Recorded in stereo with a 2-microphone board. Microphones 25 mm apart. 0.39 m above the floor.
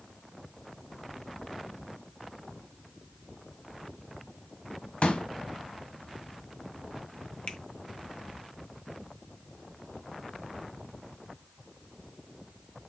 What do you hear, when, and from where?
5.0 s a pop: 60° left (ahead or behind), 1.1 m
7.5 s a finger snap: 50° left (ahead or behind), 0.9 m